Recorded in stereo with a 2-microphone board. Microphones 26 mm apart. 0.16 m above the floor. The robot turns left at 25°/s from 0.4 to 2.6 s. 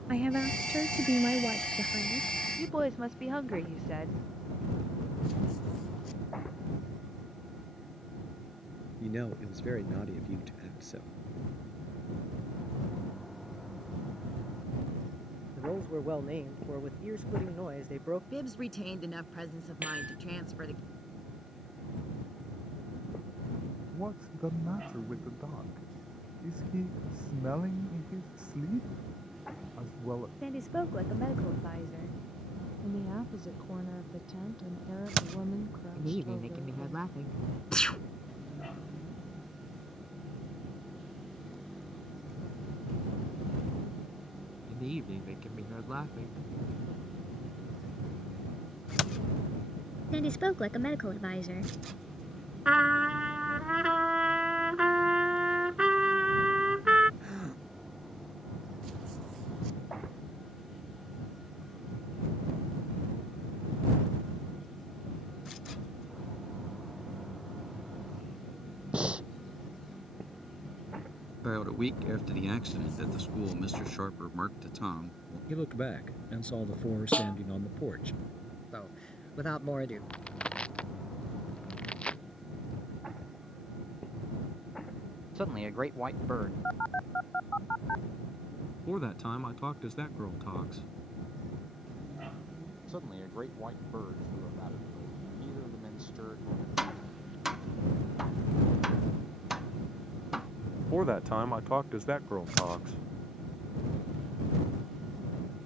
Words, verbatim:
I have asked her to be my wife, Your Highness. You boys must be hungry, he said. You know, it was very naughty of you to act so. The rolls were well named, for with ear-splitting noise they broke. Bibbs retained enough presence of mind to transfer the... What's the matter with the dog? Is he smelling in his sleep? As well as... Sandy spoke like a medical advisor. In the opposite corner of the tent, an Arab woman crouched. In the evening, they can be heard laughing. In the evening, they can be heard laughing. Sandy spoke like a medical advisor. About a week after the accident at the school, Mister Sharper remarked to Tom. He looked back and saw the four standing on the porch. So, without more ado. Suddenly, a great white bird. Before that time, I talked as that girl talks. Suddenly, a great white bird flew about it. Neither of the men stirred nor moved. Before that time, I talked as that girl talks.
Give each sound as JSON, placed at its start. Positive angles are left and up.
{"t": 0.1, "sound": "a woman speaking", "azimuth_deg": -55}
{"t": 2.6, "sound": "a woman speaking", "side_deg": -20}
{"t": 9.0, "sound": "a man speaking", "side_deg": -10}
{"t": 15.6, "sound": "a man speaking", "side_deg": -60}
{"t": 18.3, "sound": "a woman speaking", "side_deg": 10}
{"t": 19.8, "sound": "a bell", "side_deg": -85}
{"t": 23.9, "sound": "a man speaking", "side_deg": -45}
{"t": 30.4, "sound": "a woman speaking", "side_deg": 5}
{"t": 32.8, "sound": "a woman speaking", "side_deg": -25}
{"t": 36.0, "sound": "a woman speaking", "side_deg": -30}
{"t": 37.7, "sound": "a gunshot", "side_deg": 35}
{"t": 44.7, "sound": "a woman speaking", "side_deg": -30}
{"t": 50.1, "sound": "a woman speaking", "side_deg": 35}
{"t": 52.6, "sound": "a trumpet", "side_deg": -40}
{"t": 57.2, "sound": "a gasp", "side_deg": -25}
{"t": 68.9, "sound": "breathing", "side_deg": -50}
{"t": 71.4, "sound": "a man speaking", "side_deg": -15}
{"t": 75.5, "sound": "a man speaking", "side_deg": 50}
{"t": 77.1, "sound": "a snare drum", "side_deg": 70}
{"t": 78.7, "sound": "a man speaking", "side_deg": 35}
{"t": 80.1, "sound": "crushing", "side_deg": 50}
{"t": 85.3, "sound": "a man speaking", "side_deg": -35}
{"t": 86.7, "sound": "a phone buzzing", "side_deg": 70}
{"t": 88.9, "sound": "a man speaking", "side_deg": 20}
{"t": 92.9, "sound": "a man speaking", "side_deg": -40}
{"t": 96.8, "sound": "tapping", "side_deg": -10}
{"t": 100.9, "sound": "a man speaking", "side_deg": -40}